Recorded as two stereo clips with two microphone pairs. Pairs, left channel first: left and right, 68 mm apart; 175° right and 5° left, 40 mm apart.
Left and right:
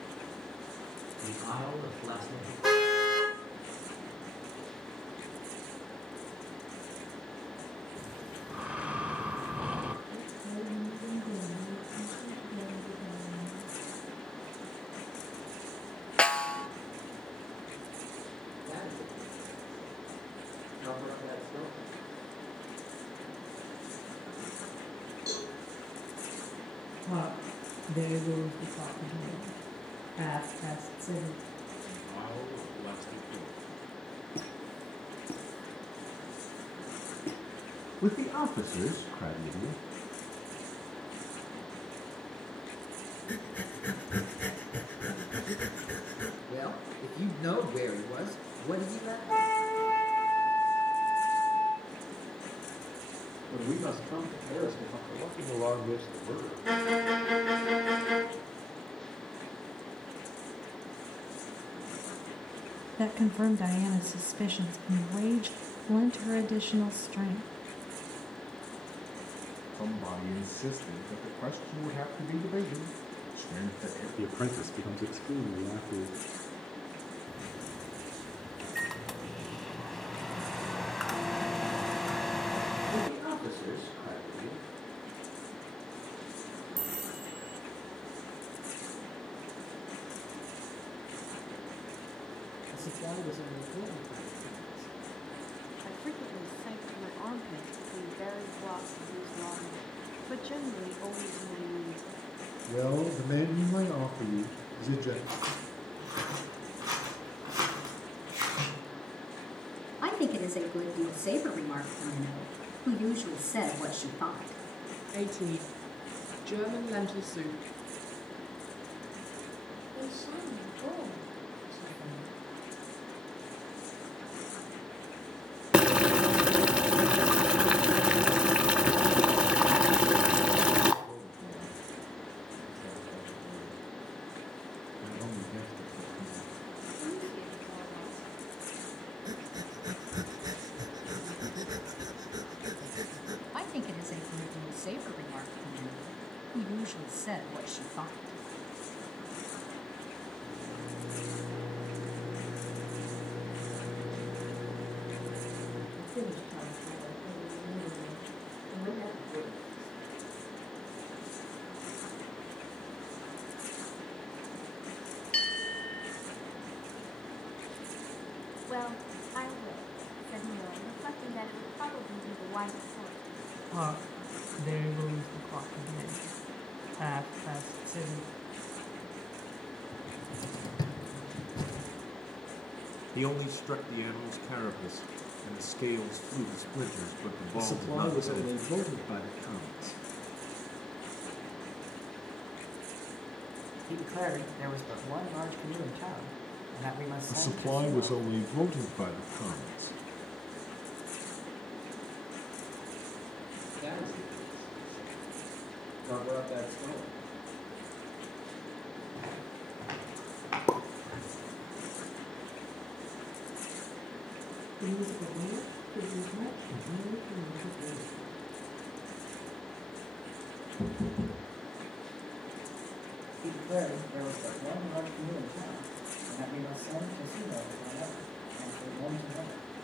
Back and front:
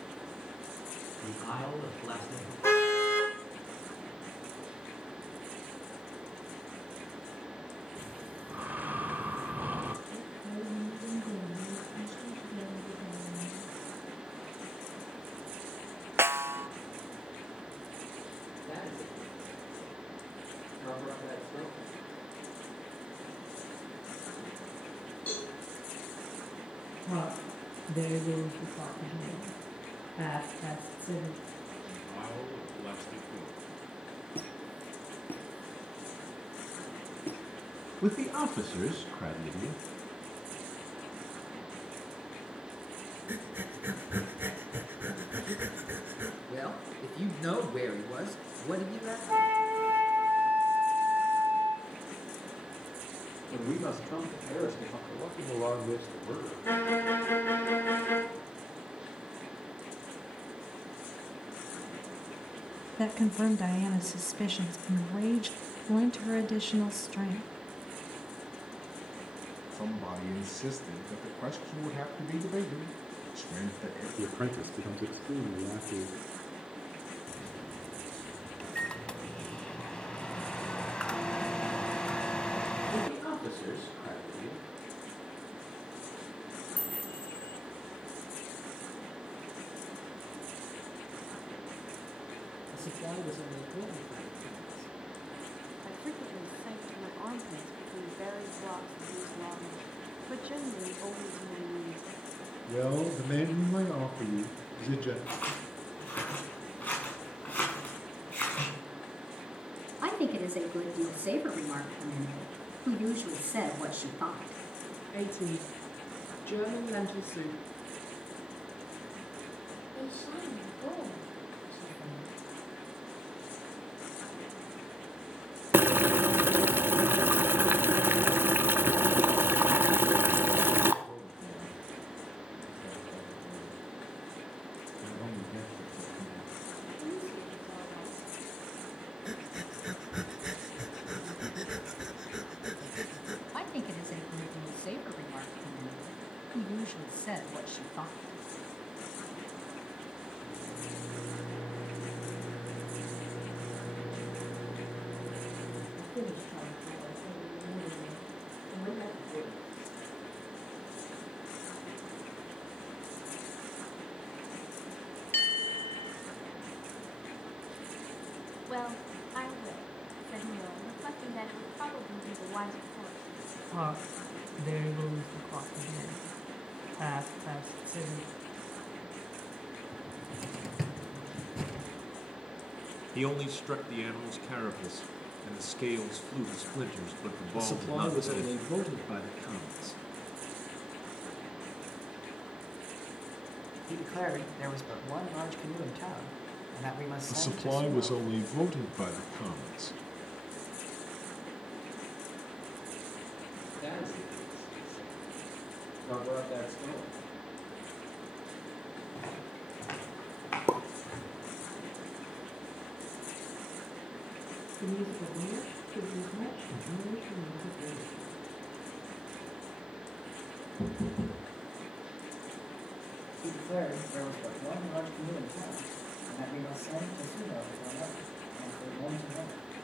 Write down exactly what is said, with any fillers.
The Isle of Lasnahan. Well, there goes the fucking name. Half past seven. Isle of Lasnahan. With the officers, cried Lydia. Well, if you know where he was, what did you ask? But we must come to Paris to talk about walking along this river. That confirmed Diana's suspicions, and rage lent her additional strength. Somebody insisted that the question would have to be debated. Strength that the apprentice becomes extremely active. The supply was only important for the things. I frequently sank to my armpits between varied blocks of loose water, but generally only to my knees. Well, the man whom I offer you is a gentleman. I think it is a good deal safer, remarked Hermione, who usually said what she thought. eighteen. German lentil soup. Oh, Simon, go. Said what she thought. Well, I will, said Milo, reflecting that it would probably be the wisest course. Ah, there goes the clock again. Half past seven. He only struck the animal's carapace, and the scales flew to splinters, but the ball the supply was only voted by the counts. He declared there was but one large canoe in town, and that we must send. The supply was only voted by the commons. That is it. Cover up that stone. The music of winter produces much continually to music winter. He declared there was but one large canoe in town, and that we must send to Sumo to find out, and for one to know.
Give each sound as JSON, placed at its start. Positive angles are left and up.
{"t": 1.2, "sound": "a man speaking", "azimuth_deg": -130, "distance_m": 8.0}
{"t": 2.6, "sound": "a car horn", "azimuth_deg": -175, "distance_m": 4.5}
{"t": 8.0, "sound": "breathing", "azimuth_deg": -20, "distance_m": 1.3}
{"t": 10.1, "sound": "a woman speaking", "azimuth_deg": 105, "distance_m": 5.0}
{"t": 16.2, "sound": "a snare drum", "azimuth_deg": 15, "distance_m": 0.5}
{"t": 18.7, "sound": "a man speaking", "azimuth_deg": -150, "distance_m": 9.5}
{"t": 25.3, "sound": "a cowbell", "azimuth_deg": -130, "distance_m": 6.0}
{"t": 27.1, "sound": "a woman speaking", "azimuth_deg": 145, "distance_m": 4.5}
{"t": 31.9, "sound": "a man speaking", "azimuth_deg": 95, "distance_m": 3.0}
{"t": 34.4, "sound": "a squeak", "azimuth_deg": 150, "distance_m": 2.0}
{"t": 38.0, "sound": "a man speaking", "azimuth_deg": 90, "distance_m": 1.3}
{"t": 43.3, "sound": "breathing", "azimuth_deg": 30, "distance_m": 1.6}
{"t": 46.5, "sound": "a man speaking", "azimuth_deg": 100, "distance_m": 3.0}
{"t": 49.3, "sound": "a flute", "azimuth_deg": 45, "distance_m": 2.5}
{"t": 53.5, "sound": "a man speaking", "azimuth_deg": -160, "distance_m": 8.5}
{"t": 55.1, "sound": "a man speaking", "azimuth_deg": 165, "distance_m": 4.0}
{"t": 56.6, "sound": "a violin", "azimuth_deg": -175, "distance_m": 1.6}
{"t": 63.0, "sound": "a woman speaking", "azimuth_deg": -95, "distance_m": 1.0}
{"t": 69.7, "sound": "a man speaking", "azimuth_deg": 95, "distance_m": 1.5}
{"t": 74.2, "sound": "a man speaking", "azimuth_deg": 45, "distance_m": 1.8}
{"t": 77.3, "sound": "a microwave", "azimuth_deg": 175, "distance_m": 0.8}
{"t": 82.9, "sound": "a man speaking", "azimuth_deg": -150, "distance_m": 7.5}
{"t": 86.8, "sound": "a chime", "azimuth_deg": -125, "distance_m": 1.5}
{"t": 92.7, "sound": "a man speaking", "azimuth_deg": 110, "distance_m": 2.0}
{"t": 95.8, "sound": "a woman speaking", "azimuth_deg": 25, "distance_m": 1.4}
{"t": 102.7, "sound": "a man speaking", "azimuth_deg": 125, "distance_m": 2.5}
{"t": 105.3, "sound": "scissors", "azimuth_deg": -130, "distance_m": 7.0}
{"t": 110.0, "sound": "a woman speaking", "azimuth_deg": 50, "distance_m": 2.0}
{"t": 115.1, "sound": "a woman speaking", "azimuth_deg": -175, "distance_m": 3.0}
{"t": 120.0, "sound": "a woman speaking", "azimuth_deg": -135, "distance_m": 6.5}
{"t": 125.7, "sound": "boiling", "azimuth_deg": -15, "distance_m": 0.7}
{"t": 131.0, "sound": "a man speaking", "azimuth_deg": 180, "distance_m": 4.0}
{"t": 137.0, "sound": "a woman speaking", "azimuth_deg": 160, "distance_m": 4.0}
{"t": 139.2, "sound": "breathing", "azimuth_deg": -75, "distance_m": 0.9}
{"t": 143.5, "sound": "a woman speaking", "azimuth_deg": -160, "distance_m": 1.3}
{"t": 150.4, "sound": "a microwave", "azimuth_deg": -135, "distance_m": 7.5}
{"t": 156.0, "sound": "a woman speaking", "azimuth_deg": -155, "distance_m": 4.0}
{"t": 159.2, "sound": "a man speaking", "azimuth_deg": -150, "distance_m": 8.0}
{"t": 165.3, "sound": "a bell", "azimuth_deg": 160, "distance_m": 4.0}
{"t": 168.7, "sound": "a woman speaking", "azimuth_deg": 125, "distance_m": 1.3}
{"t": 173.7, "sound": "a woman speaking", "azimuth_deg": -30, "distance_m": 1.2}
{"t": 179.9, "sound": "a cupboard door", "azimuth_deg": 85, "distance_m": 2.0}
{"t": 183.2, "sound": "a man speaking", "azimuth_deg": 90, "distance_m": 1.4}
{"t": 187.6, "sound": "a man speaking", "azimuth_deg": 100, "distance_m": 2.0}
{"t": 193.9, "sound": "a man speaking", "azimuth_deg": -100, "distance_m": 1.8}
{"t": 197.3, "sound": "a man speaking", "azimuth_deg": 120, "distance_m": 1.3}
{"t": 203.8, "sound": "a man speaking", "azimuth_deg": -155, "distance_m": 5.0}
{"t": 209.2, "sound": "footsteps", "azimuth_deg": -145, "distance_m": 6.0}
{"t": 210.7, "sound": "a pop", "azimuth_deg": 35, "distance_m": 1.8}
{"t": 214.8, "sound": "a woman speaking", "azimuth_deg": -120, "distance_m": 3.5}
{"t": 220.8, "sound": "knocking", "azimuth_deg": 170, "distance_m": 1.5}
{"t": 223.4, "sound": "a man speaking", "azimuth_deg": -150, "distance_m": 4.0}